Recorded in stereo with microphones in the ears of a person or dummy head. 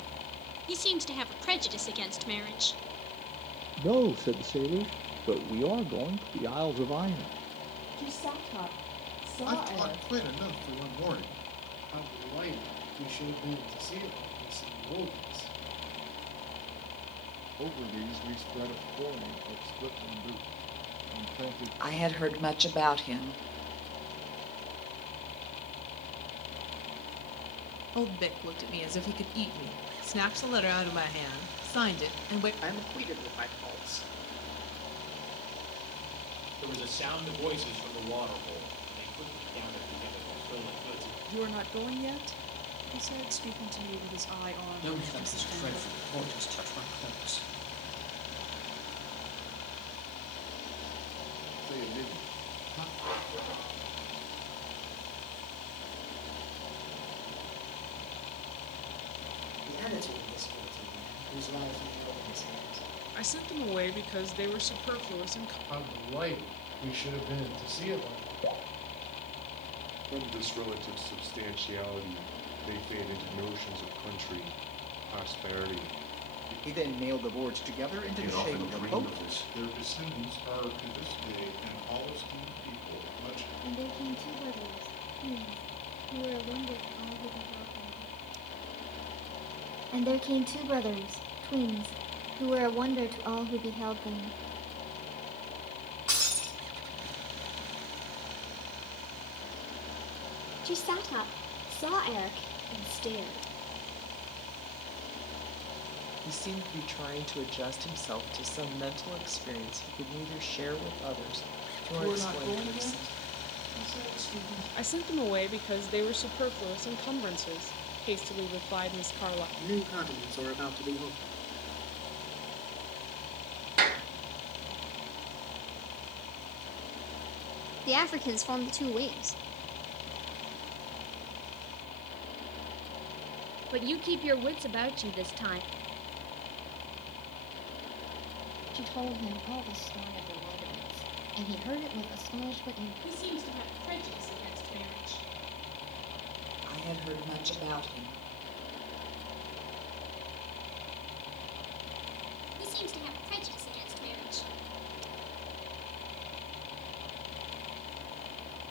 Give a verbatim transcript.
He seems to have a prejudice against marriage. No, said the sailors, but we are going to the Isles of Iron. I've taught quite enough for one morning. Probably right. We should have been to see it with some wolves. Over these we spread a flooring of split and boot, and planted... I had heard much about him. Old Bick looked at me as if he could eat me, snatched the letter out of my hand, signed it, and went... I'm acquainted with my faults. There was a sound of voices from the water hole. They quickly gathered together their stolen goods. You are not going yet? He said, speaking to me with his eye on... No one thinks this dreadful porters touch my clothes. Say it didn't. Huh? The attitude of this guilty man, whose life he held in his hands. I sent them away because they were superfluous and... Probably right. We should have been to see it one. From this relative substantiality, they fade into notions of country, prosperity. He then nailed the boards together into the shape of a boat. Their descendants are to this day an all-esteemed people, much... And there came two brothers, twins, who were a wonder to all who beheld them. And there came two brothers, twins, who were a wonder to all who beheld them. She sat up, saw Eric, and stared. He seemed to be trying to adjust himself to some mental experience he could neither share with others nor explain to himself. I sent them away because they were superfluous encumbrances, hastily replied Miss Carlyle. New continents are about to be opened. The Africans form the two wings. But you keep your wits about you this time. She told him all the story of their wilderness, and he heard it with astonishment and... He seems to have prejudice against marriage. I had heard much about him. He seems to have prejudice against marriage.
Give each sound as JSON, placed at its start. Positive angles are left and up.
{"t": 0.7, "sound": "a woman speaking", "side_deg": 0, "distance_m": 0.8}
{"t": 3.8, "sound": "a man speaking", "side_deg": -10, "distance_m": 0.5}
{"t": 8.0, "sound": "a woman speaking", "side_deg": 30, "distance_m": 1.4}
{"t": 9.5, "sound": "a man speaking", "side_deg": 75, "distance_m": 1.8}
{"t": 11.9, "sound": "a man speaking", "side_deg": 40, "distance_m": 2.5}
{"t": 17.6, "sound": "a man speaking", "side_deg": -35, "distance_m": 0.9}
{"t": 21.8, "sound": "a woman speaking", "side_deg": 5, "distance_m": 1.1}
{"t": 27.9, "sound": "a woman speaking", "side_deg": 70, "distance_m": 1.1}
{"t": 32.6, "sound": "a man speaking", "side_deg": 15, "distance_m": 2.5}
{"t": 36.6, "sound": "a man speaking", "side_deg": -25, "distance_m": 5.0}
{"t": 41.3, "sound": "a woman speaking", "side_deg": -45, "distance_m": 1.3}
{"t": 44.8, "sound": "a woman speaking", "side_deg": 35, "distance_m": 3.0}
{"t": 51.6, "sound": "a man speaking", "side_deg": 70, "distance_m": 2.0}
{"t": 53.0, "sound": "a squeak", "side_deg": 20, "distance_m": 10.0}
{"t": 59.7, "sound": "a man speaking", "side_deg": 50, "distance_m": 6.0}
{"t": 63.1, "sound": "a woman speaking", "side_deg": 50, "distance_m": 1.3}
{"t": 65.7, "sound": "a man speaking", "side_deg": -5, "distance_m": 5.5}
{"t": 68.4, "sound": "dripping", "side_deg": 50, "distance_m": 1.8}
{"t": 70.1, "sound": "a man speaking", "side_deg": -20, "distance_m": 2.0}
{"t": 76.7, "sound": "a man speaking", "side_deg": -10, "distance_m": 1.5}
{"t": 78.2, "sound": "a man speaking", "side_deg": 15, "distance_m": 8.0}
{"t": 79.5, "sound": "a man speaking", "side_deg": 65, "distance_m": 5.0}
{"t": 83.6, "sound": "a woman speaking", "side_deg": 25, "distance_m": 1.8}
{"t": 89.9, "sound": "a woman speaking", "side_deg": -15, "distance_m": 1.1}
{"t": 96.1, "sound": "breaking glass", "side_deg": -5, "distance_m": 6.0}
{"t": 100.7, "sound": "a woman speaking", "side_deg": 25, "distance_m": 2.5}
{"t": 106.2, "sound": "a woman speaking", "side_deg": 5, "distance_m": 1.7}
{"t": 111.9, "sound": "a woman speaking", "side_deg": 0, "distance_m": 3.5}
{"t": 114.8, "sound": "a woman speaking", "side_deg": 30, "distance_m": 0.6}
{"t": 119.6, "sound": "a man speaking", "side_deg": 5, "distance_m": 3.0}
{"t": 123.8, "sound": "a clap", "side_deg": -50, "distance_m": 1.4}
{"t": 127.9, "sound": "a woman speaking", "side_deg": 20, "distance_m": 0.5}
{"t": 133.7, "sound": "a woman speaking", "side_deg": -45, "distance_m": 0.7}
{"t": 138.7, "sound": "a woman speaking", "side_deg": 20, "distance_m": 1.7}
{"t": 143.0, "sound": "a woman speaking", "side_deg": 65, "distance_m": 2.5}
{"t": 146.7, "sound": "a woman speaking", "side_deg": -30, "distance_m": 5.0}
{"t": 152.6, "sound": "a woman speaking", "side_deg": 80, "distance_m": 3.0}